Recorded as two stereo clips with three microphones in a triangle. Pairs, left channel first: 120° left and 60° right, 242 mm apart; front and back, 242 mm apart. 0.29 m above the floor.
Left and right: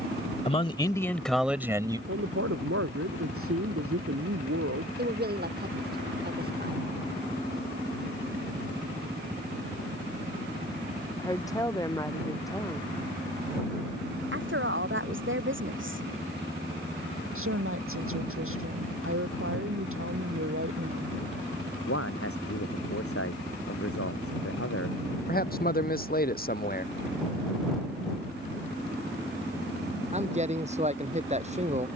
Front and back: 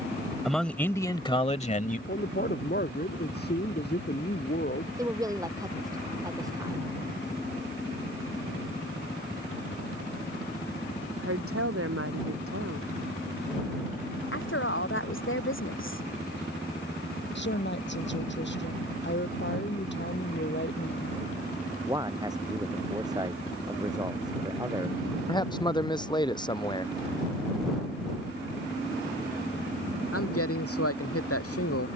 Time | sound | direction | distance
0.5 | a man speaking | 90° left | ?
2.1 | a man speaking | 45° right | ?
5.0 | a woman speaking | 105° right | ?
11.2 | a woman speaking | 165° right | ?
14.3 | a woman speaking | 30° right | ?
17.4 | a woman speaking | 40° right | ?
21.9 | a man speaking | 105° left | ?
25.3 | a man speaking | 70° left | ?
30.1 | a man speaking | straight ahead | ?